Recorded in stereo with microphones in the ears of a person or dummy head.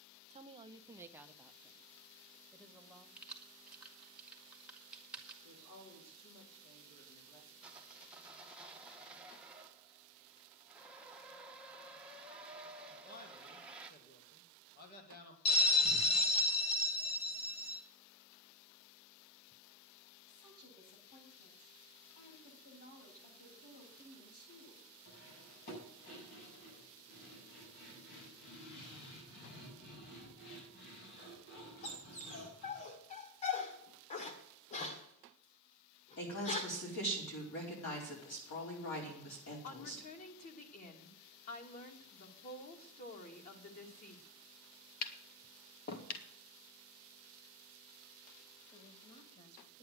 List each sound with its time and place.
0.3 s a woman speaking: 35° right (ahead or behind), 0.6 m; by 3.1 s 5° left (ahead or behind), 2 m
3.2 s keys jangling: centre (ahead or behind), 1.8 m
5.4 s a woman speaking: 85° left, 4.5 m
7.6 s sawing: 5° right (ahead or behind), 1.3 m
12.9 s a man speaking: 50° left (ahead or behind), 3 m
15.4 s a bell: 35° left (ahead or behind), 1.9 m
20.3 s a woman speaking: 85° left, 9 m
25.1 s cutlery clinking: 55° left (ahead or behind), 8 m
31.8 s a dog barking: 40° left (ahead or behind), 1.6 m
36.2 s a woman speaking: 75° left (ahead or behind), 4.5 m
39.6 s a woman speaking: 45° left (ahead or behind), 2.5 m
45.0 s tapping: 55° left (ahead or behind), 1.7 m
48.7 s a woman speaking: 35° left (ahead or behind), 2.5 m